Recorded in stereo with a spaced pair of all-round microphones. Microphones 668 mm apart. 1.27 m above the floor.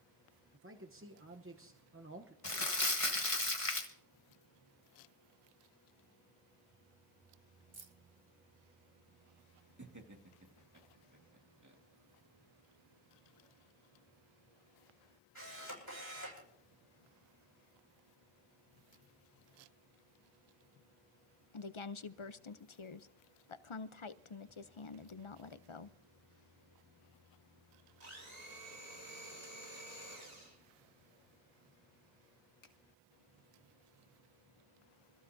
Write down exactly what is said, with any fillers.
If I could see objects unaltered. And again she burst into tears, but clung tight to Mitch's hand and did not let it go.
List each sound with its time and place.
0.5 s a man speaking: 20° right (ahead or behind), 0.9 m
2.4 s crumpling: 50° left (ahead or behind), 1.5 m
7.7 s keys jangling: 45° right (ahead or behind), 1.0 m
9.8 s laughter: 25° right (ahead or behind), 2 m
15.3 s a camera shutter: 25° left (ahead or behind), 8 m
21.5 s a woman speaking: 50° left (ahead or behind), 0.7 m
28.0 s a blender: 75° right (ahead or behind), 3.5 m
32.6 s a finger snap: 80° left, 1.5 m